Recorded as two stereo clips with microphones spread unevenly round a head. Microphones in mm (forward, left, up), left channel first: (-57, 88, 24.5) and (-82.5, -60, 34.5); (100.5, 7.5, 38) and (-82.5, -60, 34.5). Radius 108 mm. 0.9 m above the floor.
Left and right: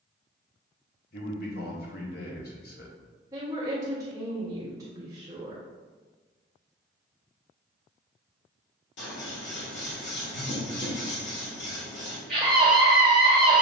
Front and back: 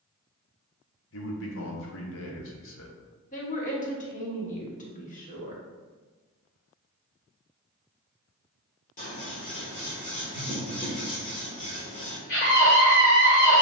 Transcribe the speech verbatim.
They were entertaining you, to be sure.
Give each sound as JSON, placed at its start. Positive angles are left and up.
{"t": 1.1, "sound": "a man speaking", "azimuth_deg": 50, "distance_m": 1.0}
{"t": 3.3, "sound": "a woman speaking", "azimuth_deg": -30, "distance_m": 1.4}
{"t": 9.0, "sound": "scissors", "azimuth_deg": 75, "distance_m": 1.4}
{"t": 12.3, "sound": "a scream", "azimuth_deg": -10, "distance_m": 1.7}